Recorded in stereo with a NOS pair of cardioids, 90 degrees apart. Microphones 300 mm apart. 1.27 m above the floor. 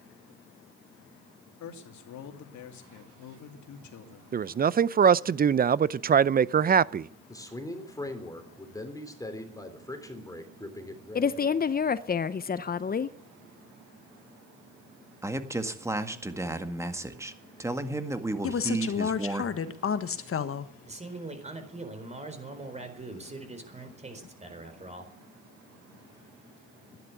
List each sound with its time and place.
1.6 s a man speaking: 70° left, 2.5 m
4.3 s a man speaking: 30° right, 0.6 m
7.3 s a man speaking: 10° left, 3.5 m
11.2 s a woman speaking: 30° left, 0.8 m
15.2 s a man speaking: 10° right, 1.8 m
18.4 s a woman speaking: 45° left, 1.6 m
20.8 s a man speaking: 20° right, 4.5 m